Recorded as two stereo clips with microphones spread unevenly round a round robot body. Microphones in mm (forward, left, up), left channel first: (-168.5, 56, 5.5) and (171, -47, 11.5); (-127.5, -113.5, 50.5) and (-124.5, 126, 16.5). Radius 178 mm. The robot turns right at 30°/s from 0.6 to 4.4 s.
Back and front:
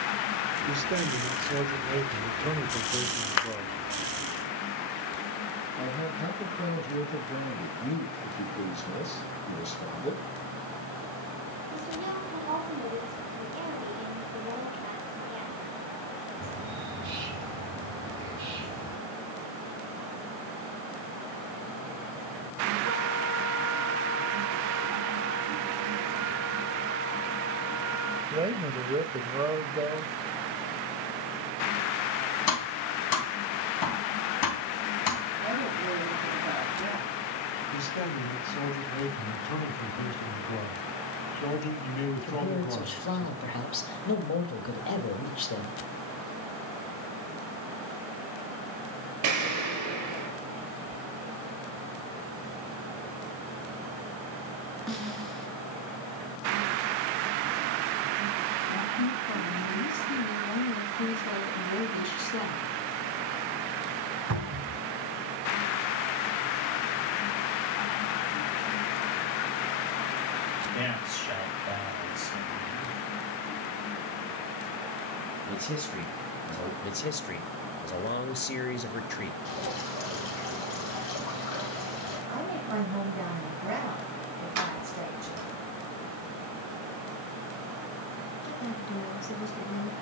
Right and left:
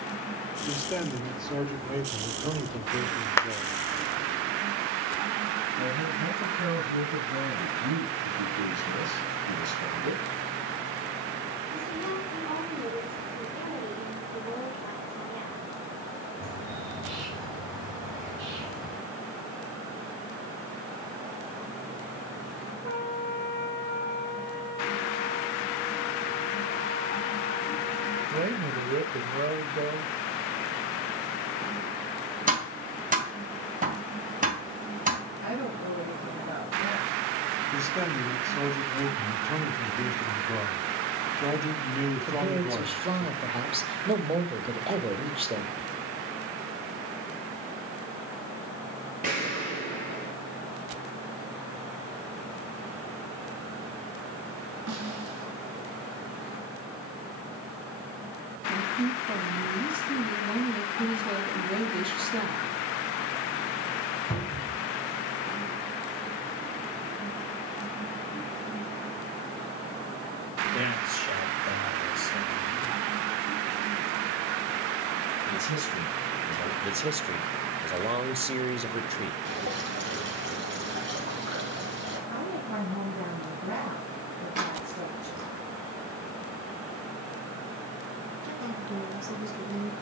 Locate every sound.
0.7 s a man speaking: straight ahead, 1.0 m; by 4.4 s 110° left, 1.0 m
3.4 s a clap: 175° right, 1.1 m; by 3.5 s 170° right, 1.1 m
5.8 s a man speaking: 90° left, 4.5 m
11.7 s a woman speaking: 55° left, 7.5 m
16.4 s a bird: 40° left, 7 m
22.8 s a trumpet: 20° left, 4.5 m
28.3 s a man speaking: 60° left, 1.3 m
32.5 s tapping: 140° left, 3 m
35.4 s a woman speaking: 50° left, 7 m
37.7 s a man speaking: 165° left, 2.5 m
42.3 s a man speaking: 135° left, 1.9 m
49.2 s an explosion: 25° left, 4.5 m
54.9 s a snare drum: 75° left, 3 m
58.7 s a woman speaking: 155° left, 3.5 m
64.3 s a cupboard door: 15° right, 1.7 m
70.7 s a man speaking: 140° left, 6 m
75.5 s a man speaking: 75° left, 3.5 m
76.8 s a man speaking: 120° left, 1.2 m
79.5 s dripping: 130° left, 4 m
82.3 s a woman speaking: 25° left, 5.5 m
84.5 s keys jangling: 25° left, 4.5 m
88.4 s a woman speaking: 105° left, 4 m